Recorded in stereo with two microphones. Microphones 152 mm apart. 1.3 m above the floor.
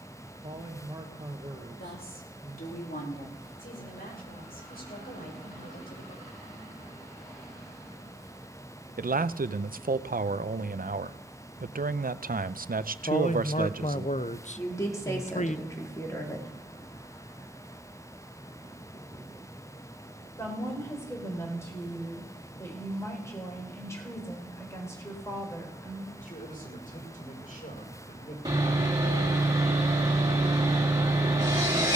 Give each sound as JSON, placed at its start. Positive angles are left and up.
{"t": 0.4, "sound": "a man speaking", "side_deg": -30, "distance_m": 1.7}
{"t": 1.8, "sound": "a woman speaking", "side_deg": 75, "distance_m": 3.0}
{"t": 3.6, "sound": "a woman speaking", "side_deg": 85, "distance_m": 5.5}
{"t": 9.0, "sound": "a man speaking", "side_deg": -70, "distance_m": 0.5}
{"t": 13.1, "sound": "a man speaking", "side_deg": 50, "distance_m": 0.6}
{"t": 14.6, "sound": "a woman speaking", "side_deg": 20, "distance_m": 2.5}
{"t": 20.4, "sound": "a woman speaking", "side_deg": 20, "distance_m": 4.0}
{"t": 26.1, "sound": "a man speaking", "side_deg": 60, "distance_m": 5.5}
{"t": 28.4, "sound": "sawing", "side_deg": -25, "distance_m": 3.0}